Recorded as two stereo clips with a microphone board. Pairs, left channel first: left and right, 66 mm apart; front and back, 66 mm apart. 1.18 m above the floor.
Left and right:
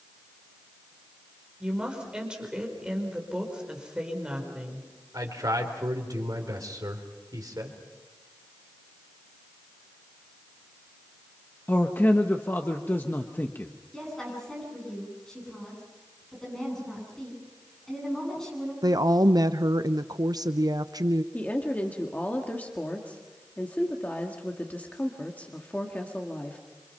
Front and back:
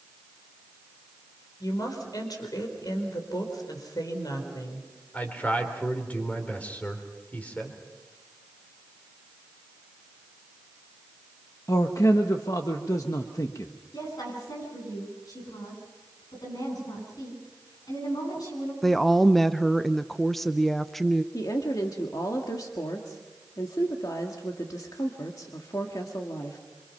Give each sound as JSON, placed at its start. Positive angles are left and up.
{"t": 1.6, "sound": "a woman speaking", "azimuth_deg": -15, "distance_m": 4.5}
{"t": 5.1, "sound": "a man speaking", "azimuth_deg": -70, "distance_m": 3.5}
{"t": 11.7, "sound": "a man speaking", "azimuth_deg": 30, "distance_m": 1.2}
{"t": 13.9, "sound": "a woman speaking", "azimuth_deg": 5, "distance_m": 9.5}
{"t": 18.8, "sound": "a woman speaking", "azimuth_deg": -90, "distance_m": 0.7}
{"t": 21.3, "sound": "a woman speaking", "azimuth_deg": 20, "distance_m": 1.8}